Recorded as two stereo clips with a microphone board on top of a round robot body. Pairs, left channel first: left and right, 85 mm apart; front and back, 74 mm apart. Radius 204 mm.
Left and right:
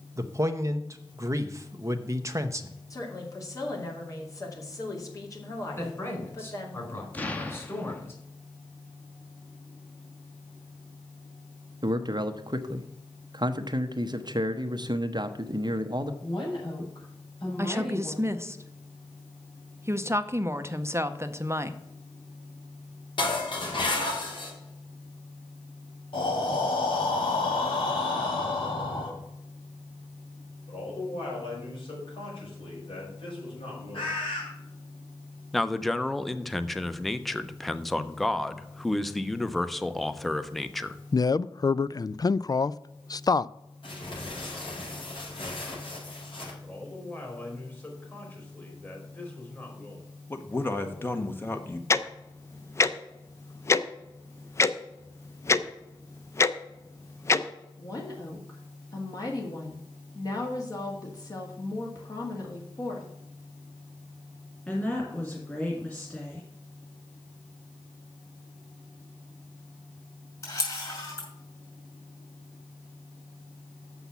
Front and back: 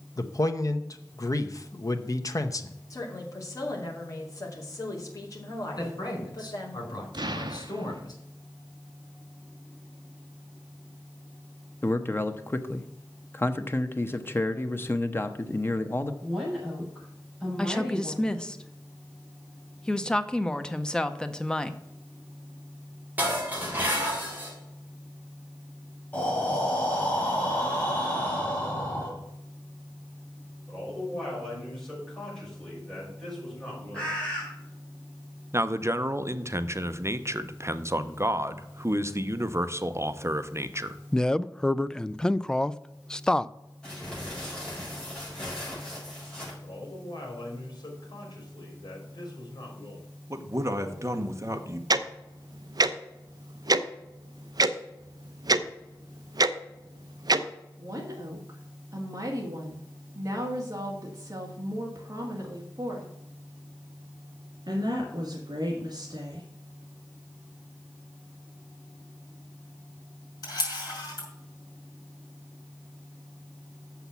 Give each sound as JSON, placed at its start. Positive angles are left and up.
{"t": 0.2, "sound": "a man speaking", "azimuth_deg": -35, "distance_m": 1.0}
{"t": 2.9, "sound": "a woman speaking", "azimuth_deg": 45, "distance_m": 2.5}
{"t": 5.8, "sound": "a man speaking", "azimuth_deg": 30, "distance_m": 4.5}
{"t": 7.1, "sound": "an explosion", "azimuth_deg": 165, "distance_m": 1.1}
{"t": 11.8, "sound": "a man speaking", "azimuth_deg": -55, "distance_m": 1.0}
{"t": 16.2, "sound": "a woman speaking", "azimuth_deg": 80, "distance_m": 5.5}
{"t": 17.6, "sound": "a woman speaking", "azimuth_deg": -70, "distance_m": 1.0}
{"t": 23.2, "sound": "dishes clattering", "azimuth_deg": 115, "distance_m": 3.0}
{"t": 26.1, "sound": "breathing", "azimuth_deg": 70, "distance_m": 2.5}
{"t": 30.7, "sound": "a man speaking", "azimuth_deg": 85, "distance_m": 6.0}
{"t": 33.9, "sound": "a bird", "azimuth_deg": 80, "distance_m": 4.5}
{"t": 35.5, "sound": "a man speaking", "azimuth_deg": 180, "distance_m": 0.9}
{"t": 41.1, "sound": "a man speaking", "azimuth_deg": 75, "distance_m": 0.5}
{"t": 43.8, "sound": "crumpling", "azimuth_deg": 80, "distance_m": 6.0}
{"t": 46.6, "sound": "a man speaking", "azimuth_deg": 30, "distance_m": 3.5}
{"t": 50.3, "sound": "a man speaking", "azimuth_deg": 145, "distance_m": 1.3}
{"t": 51.9, "sound": "ticking", "azimuth_deg": 150, "distance_m": 0.6}
{"t": 57.8, "sound": "a woman speaking", "azimuth_deg": 135, "distance_m": 1.9}
{"t": 64.7, "sound": "a woman speaking", "azimuth_deg": 165, "distance_m": 2.5}
{"t": 70.4, "sound": "a camera shutter", "azimuth_deg": 40, "distance_m": 6.0}